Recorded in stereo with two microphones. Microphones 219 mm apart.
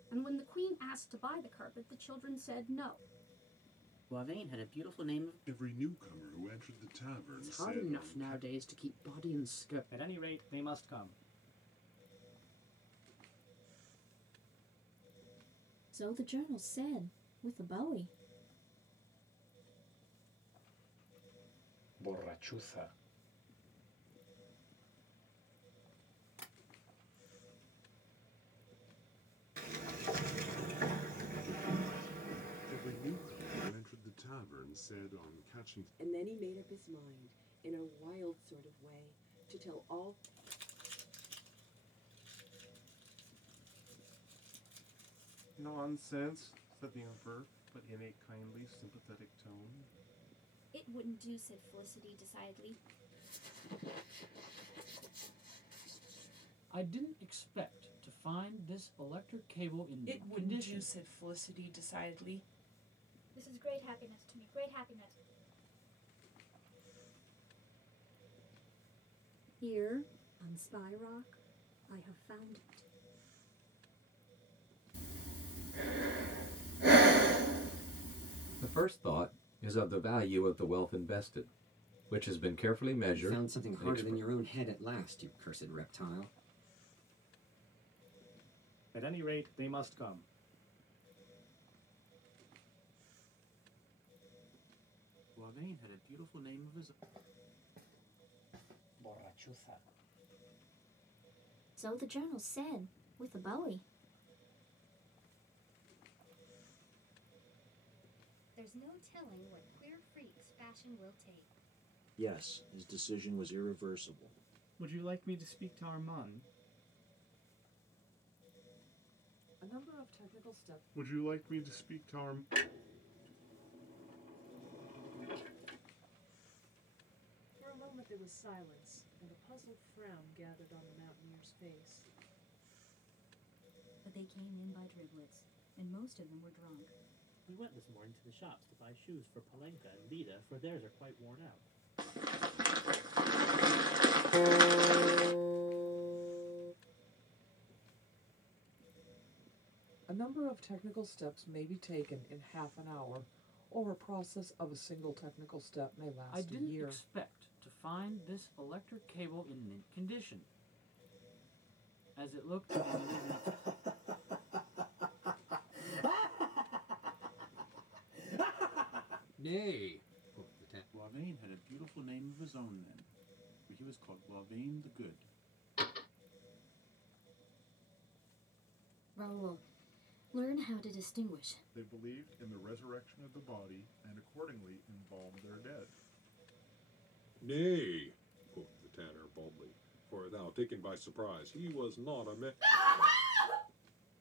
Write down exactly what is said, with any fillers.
And when the queen asked to buy the carpet, the children said no. Wavain had a beautiful name of... Every newcomer who entered the tavern It's hard said enough nowadays to keep body and skirt. At any rate, they must come. So the journal said, with a bowie. Borrachuza. Every newcomer who entered the tavern said on catching... And then he made up his mind, in a wild sort of way, to tell all... Nonsense, said the Emperor, but in a kindly, sympathetic tone. It wouldn't do, said Felicity decidedly. I didn't expect to find this electric cable in It wouldn't condition. do, said Felicity decidedly. This is great happiness to me, great happiness. Here, on Spy Rock, I have found it. The first thought is of the value of the wealth invested, which has been carefully measured. You found something harder than your own head at last, you cursed reptile. At any rate, they must come. Wavain had a beautiful name of his own. Borrachuza. So the journal said, with a bowie. There's no telling what queer freaks fashion will take. Yes, his decision was irreversible. Would you like me to speak to Armand? A number of technical steps. Would you like me to speak to Armand? For a moment there was silence, and a puzzled frown gathered on the mountaineer's face. But they came in by driblets, and most of them were drunk. We went this morning to the shops to buy shoes for Palenka and Lita, for theirs are quite worn out. A number of technical steps may be taken in half an hour, or a process of a single technical step may last I a year. I didn't expect to find this electric cable in mint condition, as it looked... Nay, quoth the tent. Wavain had a beautiful name of his own then, for he was called Wavain the Good. Raoul, learn how to distinguish. They believed in the resurrection of the body, and accordingly embalmed their dead. Nay, quoth the tanner boldly, for thou taken by surprise, he was not a man.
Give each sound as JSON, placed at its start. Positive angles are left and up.
{"t": 0.1, "sound": "a woman speaking", "side_deg": 10, "distance_m": 1.4}
{"t": 4.1, "sound": "a man speaking", "side_deg": 0, "distance_m": 1.6}
{"t": 5.5, "sound": "a man speaking", "side_deg": 0, "distance_m": 1.8}
{"t": 7.4, "sound": "a woman speaking", "side_deg": 0, "distance_m": 1.8}
{"t": 9.9, "sound": "a man speaking", "side_deg": 15, "distance_m": 1.1}
{"t": 15.9, "sound": "a woman speaking", "side_deg": -45, "distance_m": 2.5}
{"t": 22.0, "sound": "a man speaking", "side_deg": -5, "distance_m": 1.9}
{"t": 26.4, "sound": "tapping", "side_deg": -10, "distance_m": 1.4}
{"t": 29.6, "sound": "a sliding door", "side_deg": -45, "distance_m": 0.6}
{"t": 32.7, "sound": "a man speaking", "side_deg": 15, "distance_m": 1.1}
{"t": 36.0, "sound": "a woman speaking", "side_deg": -30, "distance_m": 1.8}
{"t": 40.2, "sound": "crumpling", "side_deg": -70, "distance_m": 1.0}
{"t": 45.6, "sound": "a man speaking", "side_deg": 0, "distance_m": 1.6}
{"t": 50.7, "sound": "a woman speaking", "side_deg": -35, "distance_m": 1.8}
{"t": 53.1, "sound": "a squeak", "side_deg": 40, "distance_m": 1.2}
{"t": 56.7, "sound": "a man speaking", "side_deg": -30, "distance_m": 1.2}
{"t": 60.1, "sound": "a woman speaking", "side_deg": -45, "distance_m": 2.0}
{"t": 63.4, "sound": "a woman speaking", "side_deg": -15, "distance_m": 1.9}
{"t": 69.6, "sound": "a woman speaking", "side_deg": -15, "distance_m": 1.8}
{"t": 74.9, "sound": "breathing", "side_deg": -60, "distance_m": 1.5}
{"t": 78.6, "sound": "a man speaking", "side_deg": 15, "distance_m": 1.5}
{"t": 83.1, "sound": "a man speaking", "side_deg": -20, "distance_m": 1.3}
{"t": 88.9, "sound": "a man speaking", "side_deg": -15, "distance_m": 1.3}
{"t": 95.4, "sound": "a man speaking", "side_deg": -20, "distance_m": 1.1}
{"t": 97.0, "sound": "footsteps", "side_deg": -15, "distance_m": 0.7}
{"t": 99.0, "sound": "a man speaking", "side_deg": -40, "distance_m": 2.0}
{"t": 101.8, "sound": "a woman speaking", "side_deg": 0, "distance_m": 1.4}
{"t": 108.6, "sound": "a woman speaking", "side_deg": -25, "distance_m": 1.5}
{"t": 112.2, "sound": "a man speaking", "side_deg": -25, "distance_m": 1.8}
{"t": 114.8, "sound": "a man speaking", "side_deg": -25, "distance_m": 2.0}
{"t": 119.6, "sound": "a woman speaking", "side_deg": -5, "distance_m": 1.3}
{"t": 121.0, "sound": "a man speaking", "side_deg": 10, "distance_m": 1.5}
{"t": 122.5, "sound": "a clunk", "side_deg": -35, "distance_m": 1.8}
{"t": 127.6, "sound": "a woman speaking", "side_deg": -45, "distance_m": 2.0}
{"t": 134.0, "sound": "a woman speaking", "side_deg": 20, "distance_m": 1.1}
{"t": 137.5, "sound": "a man speaking", "side_deg": -35, "distance_m": 1.8}
{"t": 142.0, "sound": "a rattle", "side_deg": -20, "distance_m": 0.5}
{"t": 144.3, "sound": "a guitar", "side_deg": 65, "distance_m": 0.8}
{"t": 150.1, "sound": "a woman speaking", "side_deg": -20, "distance_m": 1.5}
{"t": 156.3, "sound": "a man speaking", "side_deg": 10, "distance_m": 1.1}
{"t": 162.7, "sound": "laughter", "side_deg": -35, "distance_m": 1.5}
{"t": 169.4, "sound": "a man speaking", "side_deg": 20, "distance_m": 1.1}
{"t": 170.9, "sound": "a man speaking", "side_deg": -25, "distance_m": 1.2}
{"t": 175.8, "sound": "a door slam", "side_deg": 25, "distance_m": 1.3}
{"t": 179.2, "sound": "a woman speaking", "side_deg": -20, "distance_m": 1.4}
{"t": 181.8, "sound": "a man speaking", "side_deg": 15, "distance_m": 1.2}
{"t": 187.4, "sound": "a man speaking", "side_deg": -10, "distance_m": 1.0}
{"t": 192.6, "sound": "a scream", "side_deg": -15, "distance_m": 1.3}